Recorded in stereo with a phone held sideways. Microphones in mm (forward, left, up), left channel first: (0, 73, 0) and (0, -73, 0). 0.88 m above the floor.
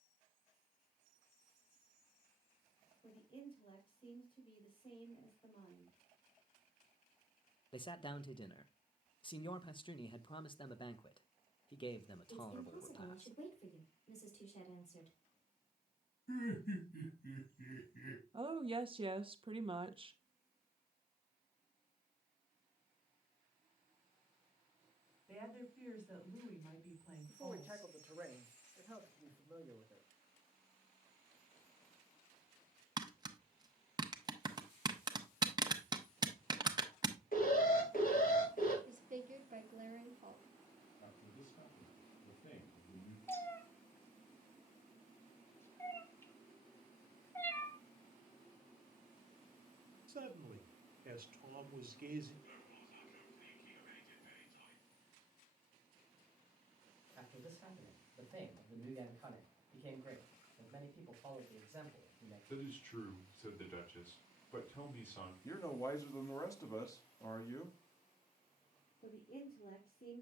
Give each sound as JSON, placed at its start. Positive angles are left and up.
{"t": 3.0, "sound": "a woman speaking", "side_deg": 35, "distance_m": 4.0}
{"t": 7.7, "sound": "a man speaking", "side_deg": 35, "distance_m": 0.6}
{"t": 12.3, "sound": "a woman speaking", "side_deg": 50, "distance_m": 3.0}
{"t": 16.3, "sound": "laughter", "side_deg": 85, "distance_m": 5.0}
{"t": 18.3, "sound": "a woman speaking", "side_deg": -35, "distance_m": 0.7}
{"t": 25.3, "sound": "a woman speaking", "side_deg": -10, "distance_m": 4.5}
{"t": 27.3, "sound": "a man speaking", "side_deg": -10, "distance_m": 1.4}
{"t": 33.0, "sound": "tapping", "side_deg": -25, "distance_m": 0.8}
{"t": 37.3, "sound": "an alarm", "side_deg": 70, "distance_m": 4.0}
{"t": 38.9, "sound": "a woman speaking", "side_deg": -60, "distance_m": 1.2}
{"t": 41.0, "sound": "a man speaking", "side_deg": 55, "distance_m": 5.0}
{"t": 43.3, "sound": "a cat meowing", "side_deg": 15, "distance_m": 1.1}
{"t": 50.1, "sound": "a man speaking", "side_deg": -70, "distance_m": 1.2}
{"t": 52.4, "sound": "whispering", "side_deg": 80, "distance_m": 3.5}
{"t": 57.1, "sound": "a man speaking", "side_deg": -15, "distance_m": 5.0}
{"t": 62.5, "sound": "a man speaking", "side_deg": 15, "distance_m": 6.0}
{"t": 65.4, "sound": "a man speaking", "side_deg": 20, "distance_m": 1.5}
{"t": 69.0, "sound": "a woman speaking", "side_deg": 80, "distance_m": 2.5}